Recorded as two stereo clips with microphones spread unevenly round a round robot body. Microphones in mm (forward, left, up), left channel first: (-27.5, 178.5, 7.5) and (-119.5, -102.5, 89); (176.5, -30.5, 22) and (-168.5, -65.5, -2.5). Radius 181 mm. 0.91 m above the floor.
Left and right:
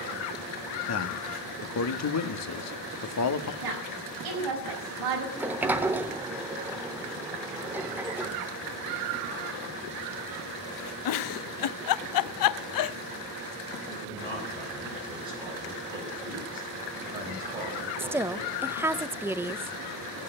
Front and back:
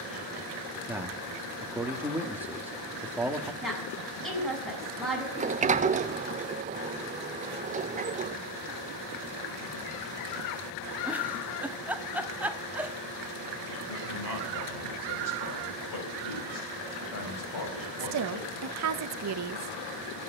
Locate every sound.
0.9 s a man speaking: 100° left, 1.3 m
3.6 s a woman speaking: 85° right, 7.5 m
5.3 s a sliding door: 125° right, 0.6 m
11.1 s a giggle: 100° left, 0.5 m
13.9 s a man speaking: 30° right, 5 m
18.0 s a woman speaking: 160° left, 0.9 m